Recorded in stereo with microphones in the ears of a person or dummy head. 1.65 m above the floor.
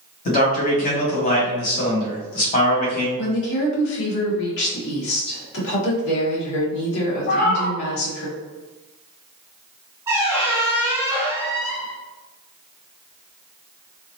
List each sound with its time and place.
0.2 s a man speaking: 40° left (ahead or behind), 1.2 m
3.2 s a woman speaking: 65° left (ahead or behind), 1.7 m
7.3 s a cat meowing: 55° left (ahead or behind), 1.9 m
10.1 s a squeak: 15° right (ahead or behind), 1.2 m